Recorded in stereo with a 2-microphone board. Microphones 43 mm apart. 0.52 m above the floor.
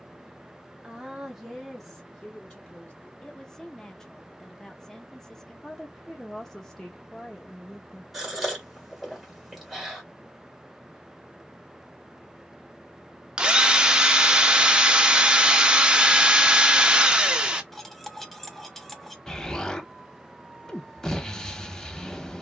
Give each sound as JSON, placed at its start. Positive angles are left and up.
{"t": 0.8, "sound": "a woman speaking", "side_deg": -20, "distance_m": 1.0}
{"t": 3.2, "sound": "a woman speaking", "side_deg": 10, "distance_m": 0.7}
{"t": 5.6, "sound": "a woman speaking", "side_deg": 10, "distance_m": 0.8}
{"t": 8.1, "sound": "a gasp", "side_deg": 0, "distance_m": 1.7}
{"t": 13.4, "sound": "a drill", "side_deg": -20, "distance_m": 0.5}
{"t": 17.7, "sound": "cutlery clinking", "side_deg": 5, "distance_m": 0.6}
{"t": 19.3, "sound": "an explosion", "side_deg": 15, "distance_m": 0.5}